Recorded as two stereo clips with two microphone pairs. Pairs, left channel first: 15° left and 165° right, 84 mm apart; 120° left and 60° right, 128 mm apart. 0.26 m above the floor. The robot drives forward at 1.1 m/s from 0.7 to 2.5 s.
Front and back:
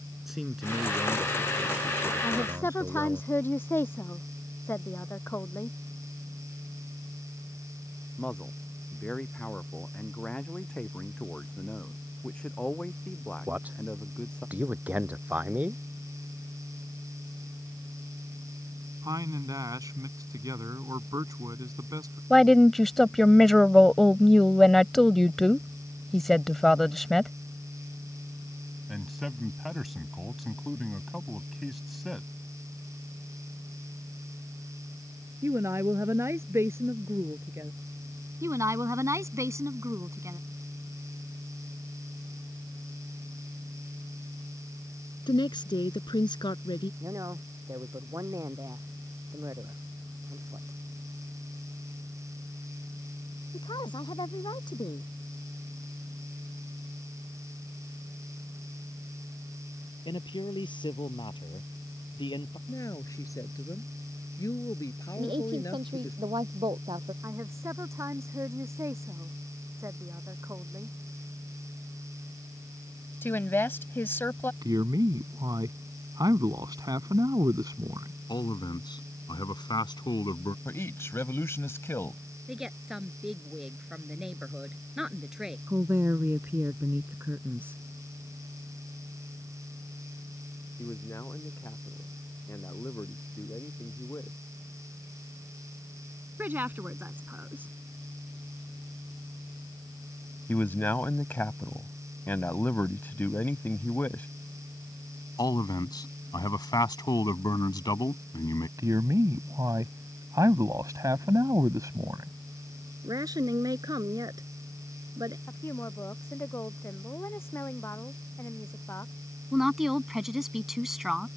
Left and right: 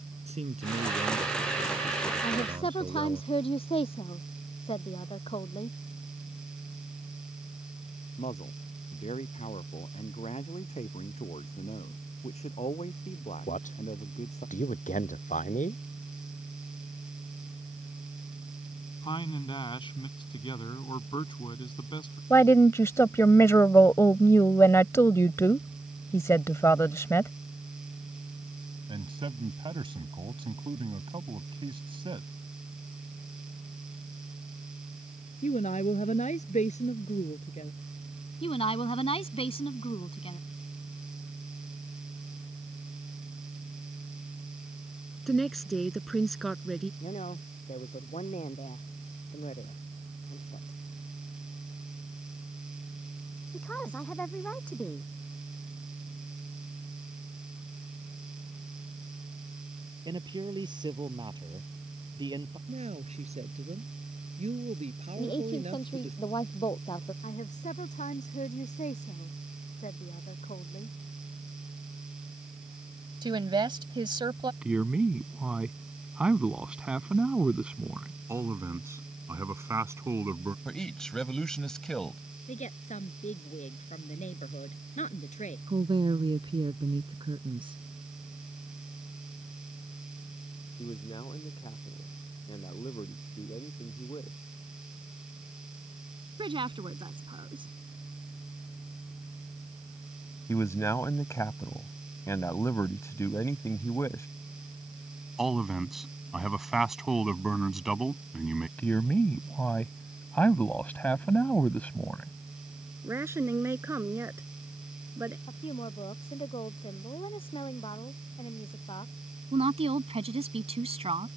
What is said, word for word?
seemed to me wonderful. I have several so times well. heard you say so, said the other coldly. Muzzle, very powerful and gradually tapering towards the nose, which should always be black what? and of a good size. Do you again defy me? Pine and ash mixed together, or birchwood, is the best for... Why didn't you stop your miserable old mule when I told you to? He said to Father de Smet. And seven Patterson colts, including a couple of cased set. You and I will have a nice basin of gruel together. You and I will have a nice basin of gruel together. The next day, the prince got ready. No, no, there was but one man there, the murderer, on foot. Because I have every right to be. In a purely civil matter, the inf- Now, she said to them, you will be powerful enough to... In the eighteenth century, the wife bolts out her... I have several times heard you say so, said the other coldly. To invest his surplus... Dear me, why, I've lost half an hour this morning. All events, I have a fast hold of... For each revolutionist killed. They get some bigwig from the neighborhood, not in the trade. Colbert reappeared beneath the curtains. He was now in the capital, and at liberty to do anything he wished. Bridge afterwards, I suppose. He was now in the capital, and at liberty to do anything he wished. All events, I have a fast hold of Bernard's double, and you may... Dear me, why, I've lost half an hour this morning. Rationing may come yet, but... A few more books, and a gold thimble, and a smelling bottle, and a music box. Will not the old prejudice be too strong?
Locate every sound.
0.3 s a man speaking: 80° right; by 3.2 s 110° right
2.2 s a woman speaking: 75° left; by 5.8 s 80° left
8.2 s a man speaking: 90° left
13.5 s a man speaking: 120° left
19.0 s a man speaking: 160° left
22.3 s a woman speaking: 100° left
28.9 s a man speaking: 80° right
35.4 s a woman speaking: 135° left
38.4 s a woman speaking: 150° left
45.3 s a woman speaking: 30° left
47.0 s a woman speaking: 145° left
53.5 s a woman speaking: 40° left
60.0 s a man speaking: 5° right
62.7 s a woman speaking: 35° right
65.2 s a woman speaking: 175° left
67.2 s a woman speaking: 140° left
73.2 s a woman speaking: 35° right
74.6 s a man speaking: 140° right
78.3 s a man speaking: 5° left
80.7 s a man speaking: 40° left
82.5 s a woman speaking: 110° left
85.7 s a woman speaking: 105° right
90.8 s a man speaking: 70° left
96.4 s a woman speaking: 100° right
100.5 s a man speaking: 65° left
105.4 s a man speaking: 30° left
108.8 s a man speaking: 170° right
113.0 s a woman speaking: 130° right
115.5 s a woman speaking: 75° left
119.5 s a woman speaking: 80° right